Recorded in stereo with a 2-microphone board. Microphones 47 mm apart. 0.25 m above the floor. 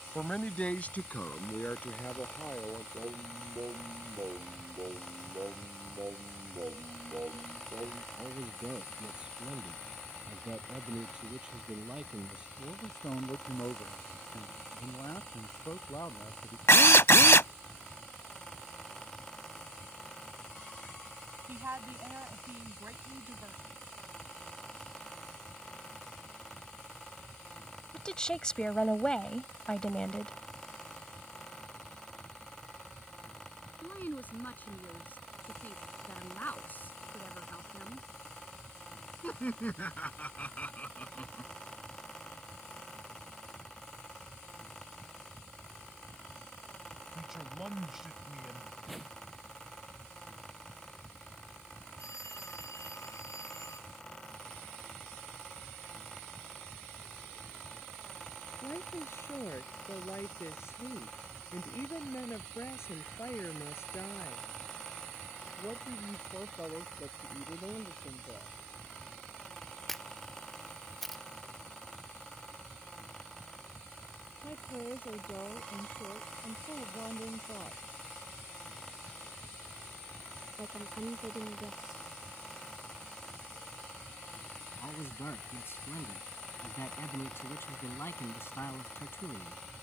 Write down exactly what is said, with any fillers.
For many days to come, we are to have Ohio on boom, boom, boom, boom, boom, boom, boom, boom, boom. Always dark, yet splendid, as that ebony to which has been likened the swarthy stone looked him over, and laughed and spoke loud enough that he He had the air of being greatly diverted. What did Shakespeare run away? I demanded. Dorian was much amused to think that a mouse could ever help him. Creature lunged at me and... Life is short, though life is sweet, and even men of brass and fire must die. What did you poor fellows get to eat at Andersonville? My prayers are dull and short and full of wandering thoughts. Like an unbidden guest. All was dark yet splendid, as that ebony to which has been likened the style of Tertullian.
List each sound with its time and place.
0.1 s a man speaking: 5° left (ahead or behind); by 2.8 s 35° left (ahead or behind)
2.9 s singing: 55° right (ahead or behind)
8.1 s a man speaking: 20° right (ahead or behind)
12.6 s a man speaking: 80° left
16.7 s a drill: 55° left (ahead or behind)
21.5 s a woman speaking: 45° right (ahead or behind)
27.9 s a woman speaking: 15° left (ahead or behind)
33.8 s a woman speaking: 35° left (ahead or behind)
39.2 s laughter: 30° left (ahead or behind)
47.1 s a man speaking: 10° right (ahead or behind)
48.9 s a whoosh: 5° right (ahead or behind)
52.0 s a phone ringing: 85° left
58.6 s a woman speaking: 55° left (ahead or behind)
65.6 s a woman speaking: 5° left (ahead or behind)
69.9 s a camera shutter: 5° left (ahead or behind)
74.4 s a woman speaking: 35° left (ahead or behind)
80.6 s a woman speaking: 20° right (ahead or behind)
84.8 s a man speaking: 55° left (ahead or behind)